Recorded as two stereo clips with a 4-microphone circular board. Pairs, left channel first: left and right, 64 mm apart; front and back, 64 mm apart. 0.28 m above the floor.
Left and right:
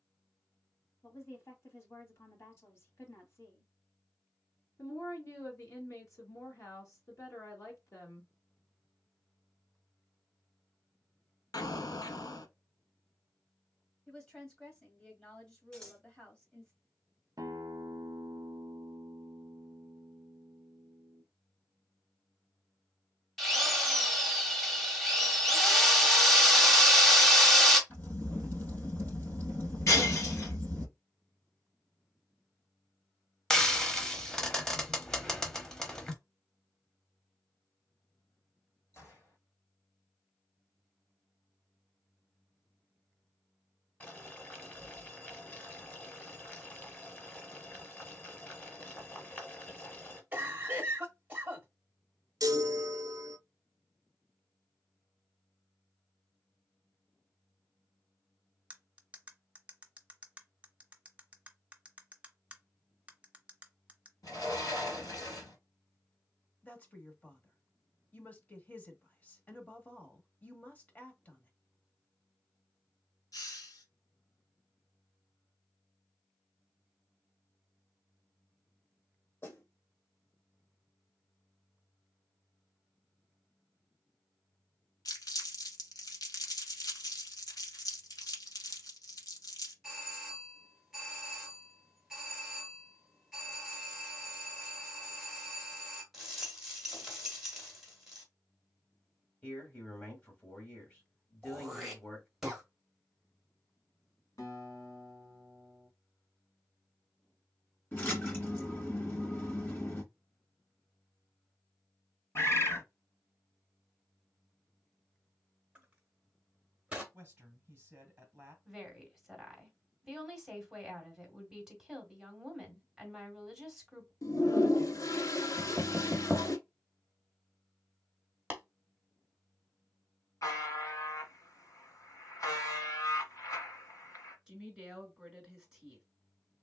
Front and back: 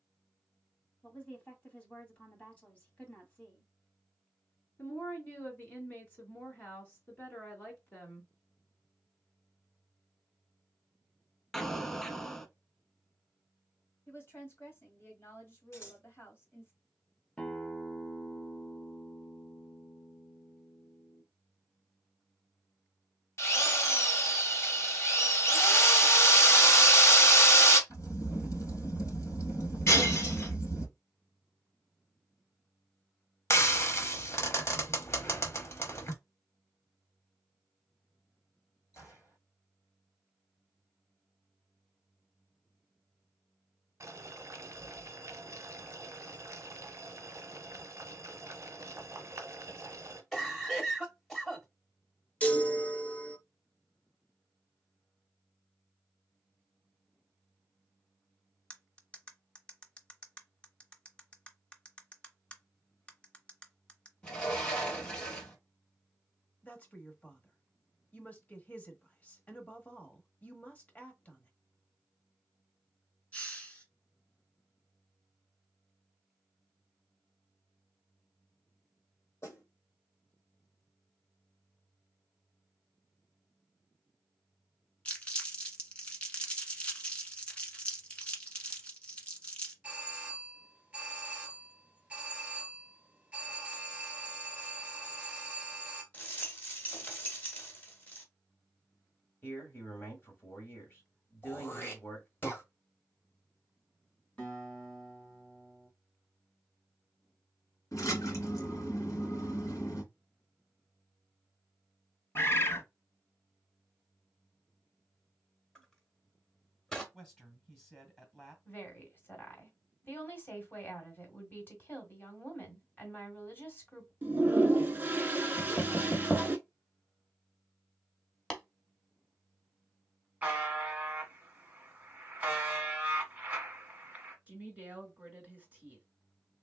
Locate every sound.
1.0 s a woman speaking: 60° left, 1.8 m
4.8 s a woman speaking: 55° left, 2.5 m
11.5 s an explosion: 85° left, 0.6 m
14.1 s a woman speaking: 20° left, 1.9 m
15.7 s scissors: 20° left, 2 m
17.4 s a guitar: 70° right, 0.5 m
23.4 s a drill: 5° left, 0.9 m
27.9 s a crack: 30° left, 2.5 m
29.9 s breaking glass: 45° left, 1.9 m
33.5 s frying: 15° left, 0.7 m
38.9 s a gunshot: 45° left, 2.5 m
44.0 s boiling: 145° left, 1.1 m
50.3 s a cough: 70° right, 1.0 m
52.4 s a chime: 65° right, 0.6 m
58.7 s cutlery clinking: 45° right, 0.7 m
64.2 s a sliding door: 70° left, 2.5 m
66.6 s a woman speaking: 45° left, 1.1 m
73.3 s a hiss: 70° left, 1.0 m
79.4 s a snare drum: 40° left, 2.5 m
85.0 s crumpling: 70° left, 1.0 m
89.8 s a doorbell: 170° right, 2 m
96.1 s a rattle: 5° right, 1.3 m
99.4 s a man speaking: 35° left, 1.8 m
101.4 s throat clearing: 5° right, 1.3 m
104.4 s a guitar: 65° left, 2 m
107.9 s a splash: 35° left, 2.0 m
112.3 s a bird: 45° left, 0.7 m
115.8 s crushing: 55° right, 1.2 m
117.1 s a man speaking: 55° right, 1.6 m
118.7 s a woman speaking: 10° right, 1.4 m
124.2 s a toilet flushing: 120° left, 0.6 m
125.6 s knocking: straight ahead, 0.7 m
128.5 s tapping: 50° right, 1.2 m
130.4 s a buzzer: 115° left, 1.0 m
134.5 s a woman speaking: 170° right, 1.5 m